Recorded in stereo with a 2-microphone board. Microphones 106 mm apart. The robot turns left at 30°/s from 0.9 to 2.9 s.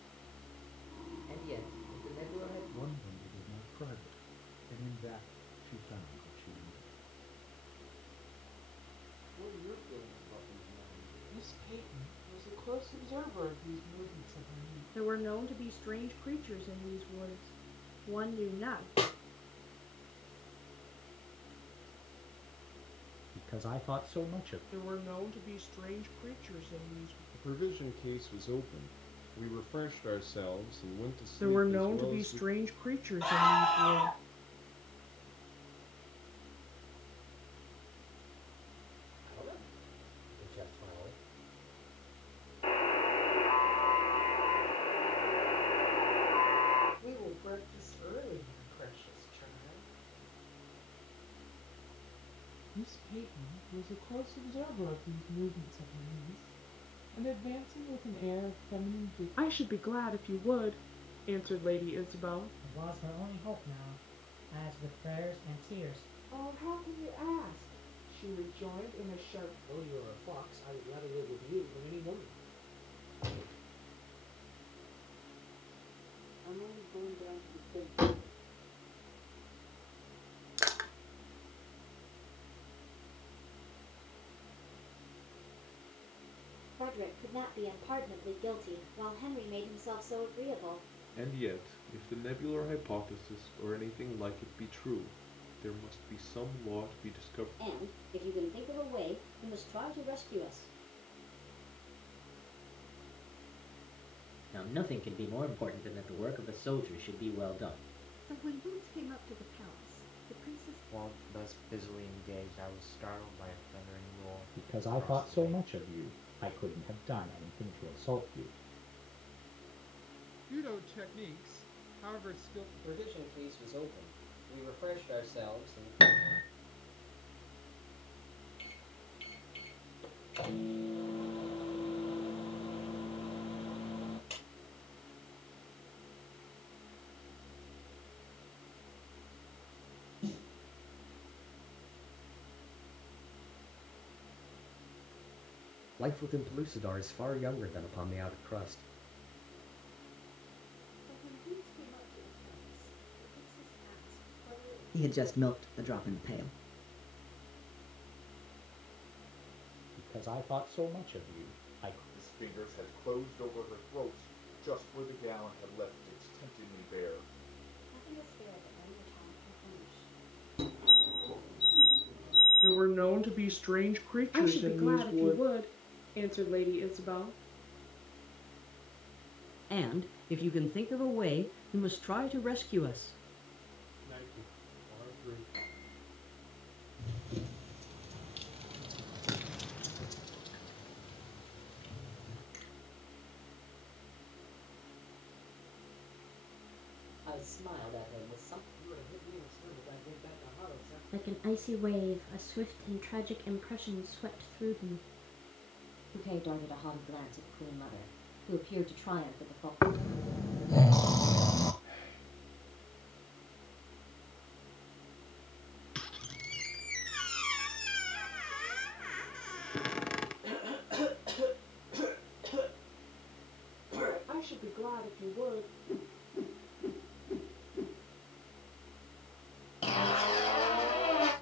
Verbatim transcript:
And yet, if the nebula had one thing it is not private, and in that she found what she needed. What are your feelings about these men? Miss Peyton was a close observer of these movements of her niece. There were known to be strange creatures in these woods. One knew not. Because I thought so much of it. There were known to be strange creatures in these woods. The provision case was opened. We refreshed ourselves and went to sleep. There were known well to be strange creatures in these woods. I don't know. He suggests finally. We will breakfast early, my precious child. Miss Peyton was a close observer of these movements of her niece, and advancing with an air of feminine dignity. I should be glad if you would, answered Lady Isabel. It was her only hope now, as with prayers and tears. Oh, how can you ask? She rejoined in a sharp voice. Though you are a fox, I would rather live with you than any woman. I'm only going down to the station. Frederick could not be unpardonably guilty, while Henry made himself so agreeable. And yet, if the nebular hypothesis or anything like it be true, there must be some law to be discovered. And, if you can think of a way, you must try to rescue us. Now, nothing can be more important than that the work of a soldier should be well done. So when Boots came up to the palace, the princess... While thus busily engaged, I was startled by a thundering roar. Because I thought so much of you, I couldn't have done anything to insult you. Judo techniques, however skillful... The provision case was opened. We refreshed ourselves and... Life within Pellucidar is far younger than upon the outer crust. So when Boots came up to the palace, the princess asked whether it was... He had just milked a drop in the pail. Because I thought so much of you, I... His fingers had closed over her throat, just where the gown had left it temptingly bare. Nothing is spared that money or talent can furnish. There were known to be strange creatures in these woods. I should be glad if you would, answered Lady Isabel. And, if you can think of a way, you must try to rescue us. Thank you. R three. I smiled at him with some... You would have hit me in the stomach, I'd get back a hollow, sir. Like an icy wave, a swift and tragic impression swept through him. Fouquet darted a haughty glance at the Queen Mother, who appeared to triumph at the fall. I should be glad if you would.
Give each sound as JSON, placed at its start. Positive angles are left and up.
{"t": 1.3, "sound": "a man speaking", "azimuth_deg": 170, "distance_m": 3.0}
{"t": 2.7, "sound": "a man speaking", "side_deg": 65, "distance_m": 3.0}
{"t": 9.4, "sound": "a man speaking", "side_deg": -70, "distance_m": 3.5}
{"t": 11.3, "sound": "a woman speaking", "side_deg": -50, "distance_m": 8.5}
{"t": 14.9, "sound": "a woman speaking", "side_deg": 15, "distance_m": 1.7}
{"t": 19.0, "sound": "a snare drum", "side_deg": 80, "distance_m": 4.5}
{"t": 23.4, "sound": "a man speaking", "side_deg": -10, "distance_m": 1.4}
{"t": 24.7, "sound": "a woman speaking", "side_deg": -5, "distance_m": 2.5}
{"t": 27.3, "sound": "a man speaking", "side_deg": 45, "distance_m": 1.7}
{"t": 31.4, "sound": "a woman speaking", "side_deg": -25, "distance_m": 1.7}
{"t": 33.2, "sound": "a scream", "side_deg": 0, "distance_m": 3.0}
{"t": 39.2, "sound": "a man speaking", "side_deg": -55, "distance_m": 8.0}
{"t": 42.6, "sound": "a buzzer", "side_deg": 75, "distance_m": 5.0}
{"t": 47.0, "sound": "a woman speaking", "side_deg": 80, "distance_m": 7.0}
{"t": 52.8, "sound": "a woman speaking", "side_deg": 65, "distance_m": 2.5}
{"t": 59.4, "sound": "a woman speaking", "side_deg": 15, "distance_m": 1.1}
{"t": 62.6, "sound": "a man speaking", "side_deg": -50, "distance_m": 3.0}
{"t": 66.3, "sound": "a woman speaking", "side_deg": -20, "distance_m": 4.0}
{"t": 69.7, "sound": "a man speaking", "side_deg": -75, "distance_m": 6.0}
{"t": 73.2, "sound": "a gunshot", "side_deg": -30, "distance_m": 1.9}
{"t": 76.4, "sound": "a woman speaking", "side_deg": -55, "distance_m": 7.5}
{"t": 78.0, "sound": "a door slam", "side_deg": -25, "distance_m": 3.5}
{"t": 80.6, "sound": "crushing", "side_deg": -25, "distance_m": 0.9}
{"t": 86.8, "sound": "a woman speaking", "side_deg": -75, "distance_m": 6.0}
{"t": 91.2, "sound": "a man speaking", "side_deg": 10, "distance_m": 1.9}
{"t": 97.6, "sound": "a woman speaking", "side_deg": -80, "distance_m": 5.5}
{"t": 104.5, "sound": "a man speaking", "side_deg": 15, "distance_m": 1.9}
{"t": 108.3, "sound": "a woman speaking", "side_deg": -15, "distance_m": 1.7}
{"t": 110.9, "sound": "a man speaking", "side_deg": 10, "distance_m": 4.5}
{"t": 114.6, "sound": "a man speaking", "side_deg": -40, "distance_m": 1.8}
{"t": 120.5, "sound": "a woman speaking", "side_deg": -10, "distance_m": 1.1}
{"t": 122.8, "sound": "a man speaking", "side_deg": -70, "distance_m": 5.5}
{"t": 126.0, "sound": "a piano", "side_deg": 55, "distance_m": 0.8}
{"t": 128.6, "sound": "a microwave", "side_deg": 65, "distance_m": 2.0}
{"t": 134.3, "sound": "a clap", "side_deg": 80, "distance_m": 7.0}
{"t": 140.2, "sound": "a snare drum", "side_deg": -80, "distance_m": 6.0}
{"t": 146.0, "sound": "a man speaking", "side_deg": -10, "distance_m": 2.0}
{"t": 151.1, "sound": "a woman speaking", "side_deg": 55, "distance_m": 7.0}
{"t": 154.9, "sound": "a man speaking", "side_deg": 35, "distance_m": 1.9}
{"t": 160.0, "sound": "a man speaking", "side_deg": -50, "distance_m": 2.0}
{"t": 162.1, "sound": "a man speaking", "side_deg": 50, "distance_m": 7.0}
{"t": 167.9, "sound": "a woman speaking", "side_deg": 75, "distance_m": 6.0}
{"t": 170.6, "sound": "a fire alarm", "side_deg": -70, "distance_m": 6.0}
{"t": 172.6, "sound": "a woman speaking", "side_deg": -15, "distance_m": 2.0}
{"t": 174.3, "sound": "a woman speaking", "side_deg": 25, "distance_m": 2.0}
{"t": 179.7, "sound": "a woman speaking", "side_deg": 15, "distance_m": 1.6}
{"t": 184.1, "sound": "a man speaking", "side_deg": -65, "distance_m": 4.5}
{"t": 185.5, "sound": "a piano", "side_deg": 65, "distance_m": 4.5}
{"t": 187.0, "sound": "running footsteps", "side_deg": -90, "distance_m": 3.0}
{"t": 192.5, "sound": "a finger snap", "side_deg": 75, "distance_m": 6.5}
{"t": 197.2, "sound": "a man speaking", "side_deg": -80, "distance_m": 5.5}
{"t": 198.7, "sound": "a man speaking", "side_deg": 45, "distance_m": 6.5}
{"t": 201.1, "sound": "a woman speaking", "side_deg": -20, "distance_m": 1.7}
{"t": 206.1, "sound": "a woman speaking", "side_deg": 70, "distance_m": 4.0}
{"t": 209.8, "sound": "snoring", "side_deg": 35, "distance_m": 1.0}
{"t": 211.8, "sound": "whispering", "side_deg": 45, "distance_m": 6.0}
{"t": 215.9, "sound": "a squeak", "side_deg": 10, "distance_m": 1.1}
{"t": 220.4, "sound": "a cough", "side_deg": -55, "distance_m": 5.5}
{"t": 224.3, "sound": "a woman speaking", "side_deg": -35, "distance_m": 5.5}
{"t": 225.9, "sound": "a whoosh", "side_deg": 20, "distance_m": 1.3}
{"t": 229.8, "sound": "a zipper", "side_deg": 80, "distance_m": 6.0}